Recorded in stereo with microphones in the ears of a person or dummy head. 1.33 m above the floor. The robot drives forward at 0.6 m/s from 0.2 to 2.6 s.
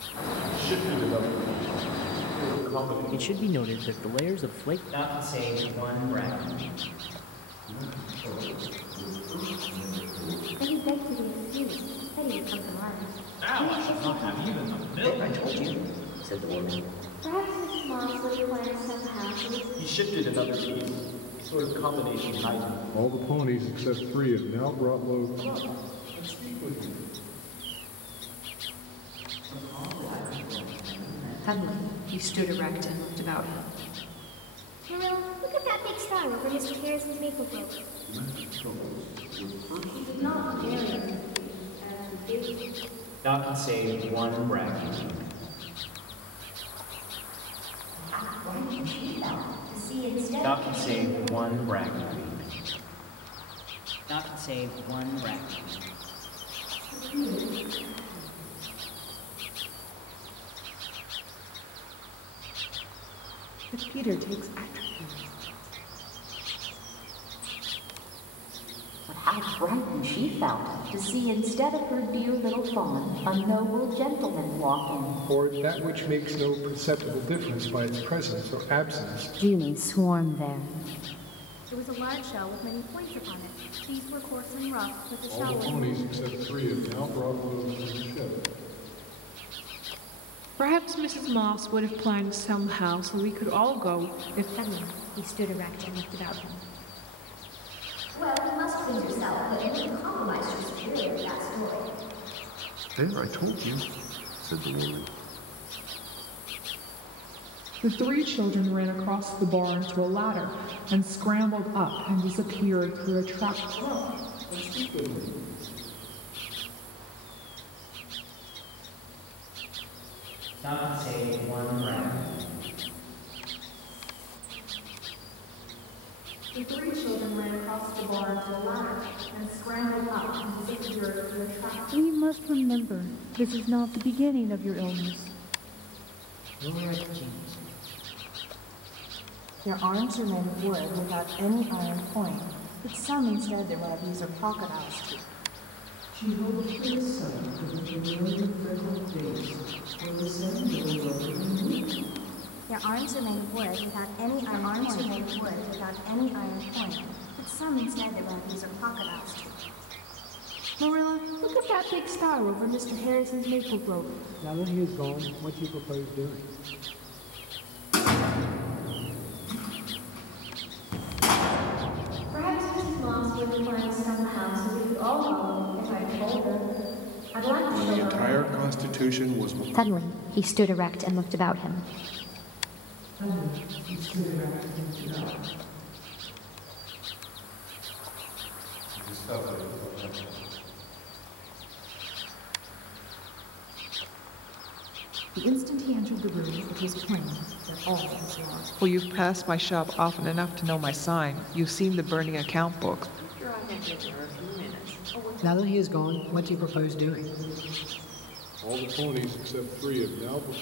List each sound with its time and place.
0.5 s a man speaking: 10° right (ahead or behind), 4.5 m
3.1 s a man speaking: 40° left (ahead or behind), 0.6 m
4.9 s a man speaking: 30° left (ahead or behind), 5.5 m
7.7 s a man speaking: 35° left (ahead or behind), 6.5 m
10.6 s a woman speaking: 70° left (ahead or behind), 2 m
13.4 s a man speaking: 70° left (ahead or behind), 7 m
15.0 s a man speaking: 50° left (ahead or behind), 4 m
17.2 s a woman speaking: 5° left (ahead or behind), 4.5 m
19.8 s a man speaking: 75° left (ahead or behind), 4.5 m
22.9 s a man speaking: 50° left (ahead or behind), 1.2 m
25.4 s a man speaking: 40° right (ahead or behind), 4 m
29.5 s a man speaking: 25° right (ahead or behind), 8 m
31.4 s a woman speaking: 80° left, 3 m
34.9 s a woman speaking: 40° right (ahead or behind), 2.5 m
38.1 s a man speaking: 40° right (ahead or behind), 3.5 m
39.9 s a woman speaking: 45° left (ahead or behind), 3.5 m
43.2 s a man speaking: 35° right (ahead or behind), 3.5 m
48.0 s a woman speaking: 35° right (ahead or behind), 7.5 m
50.4 s a man speaking: 5° left (ahead or behind), 3 m
54.1 s a man speaking: 45° left (ahead or behind), 1.8 m
56.9 s a woman speaking: 35° left (ahead or behind), 7.5 m
63.7 s a woman speaking: 15° left (ahead or behind), 1.6 m
69.1 s a woman speaking: 20° right (ahead or behind), 2.5 m
75.3 s a man speaking: 35° right (ahead or behind), 1.6 m
79.4 s a woman speaking: 10° left (ahead or behind), 0.7 m
81.7 s a woman speaking: 60° left (ahead or behind), 1.6 m
85.3 s a man speaking: 35° left (ahead or behind), 4.5 m
90.6 s a woman speaking: 45° right (ahead or behind), 0.8 m
94.5 s a woman speaking: 35° left (ahead or behind), 1.7 m
98.1 s a woman speaking: 85° left, 7.5 m
103.0 s a man speaking: 90° right, 0.8 m
107.8 s a woman speaking: 25° right (ahead or behind), 0.9 m
113.8 s a man speaking: 35° left (ahead or behind), 4 m
120.6 s a man speaking: 5° right (ahead or behind), 9 m
126.5 s a woman speaking: 70° left (ahead or behind), 4.5 m
131.9 s a woman speaking: 10° right (ahead or behind), 0.5 m
136.6 s a man speaking: 40° left (ahead or behind), 2.0 m
139.7 s a woman speaking: 30° right (ahead or behind), 1.5 m
146.1 s a woman speaking: 30° left (ahead or behind), 9.5 m
152.7 s a woman speaking: 50° left (ahead or behind), 1.3 m
154.5 s a woman speaking: 85° left, 2.5 m
160.8 s a woman speaking: 70° right (ahead or behind), 0.8 m
164.4 s a man speaking: 5° right (ahead or behind), 1.2 m
167.9 s a door slam: 70° left (ahead or behind), 7 m
172.3 s a woman speaking: 15° right (ahead or behind), 7.5 m
177.7 s a man speaking: 45° right (ahead or behind), 1.3 m
179.7 s a woman speaking: 15° left (ahead or behind), 0.7 m
183.2 s a woman speaking: 50° right (ahead or behind), 7 m
188.9 s a man speaking: 20° left (ahead or behind), 8.5 m
195.4 s a woman speaking: 75° right (ahead or behind), 1.2 m
198.8 s a woman speaking: centre (ahead or behind), 0.6 m
203.2 s a woman speaking: 35° left (ahead or behind), 3 m
205.4 s a man speaking: 80° left, 1.3 m
208.6 s a man speaking: 35° right (ahead or behind), 1.4 m